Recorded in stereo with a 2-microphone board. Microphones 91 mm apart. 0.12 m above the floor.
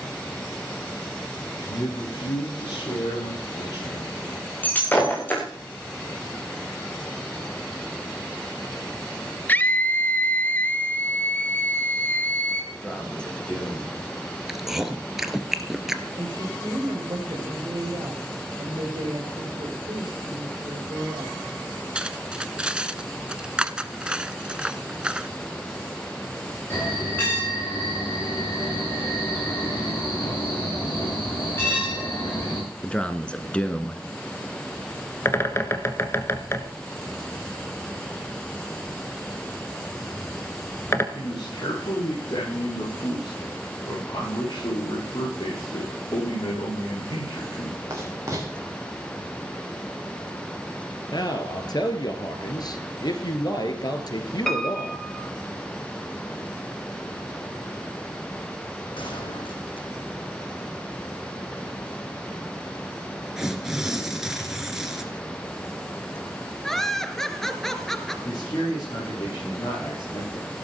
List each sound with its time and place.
1.6 s a man speaking: 60° left (ahead or behind), 8.5 m; by 4.5 s 65° left (ahead or behind), 10 m
4.6 s breaking glass: 20° left (ahead or behind), 6.5 m
9.5 s a scream: 20° left (ahead or behind), 1.8 m
12.7 s a man speaking: 10° left (ahead or behind), 6 m
14.5 s chewing: 5° right (ahead or behind), 1.6 m
16.2 s a woman speaking: 55° right (ahead or behind), 6.5 m
21.9 s cutlery clinking: 10° right (ahead or behind), 0.7 m
26.7 s a bell: 25° left (ahead or behind), 9 m
32.8 s a man speaking: 15° left (ahead or behind), 1.1 m
35.2 s a bird: 30° left (ahead or behind), 1.7 m
41.1 s a man speaking: 50° left (ahead or behind), 7.5 m
47.9 s writing: 35° right (ahead or behind), 5.5 m
51.1 s a man speaking: 50° left (ahead or behind), 2.5 m
54.5 s a piano: 5° left (ahead or behind), 2.5 m
59.0 s a gunshot: 75° left (ahead or behind), 4.5 m
63.4 s tearing paper: 5° right (ahead or behind), 2 m
66.6 s laughter: 5° left (ahead or behind), 1.9 m
68.2 s a man speaking: 45° left (ahead or behind), 9.5 m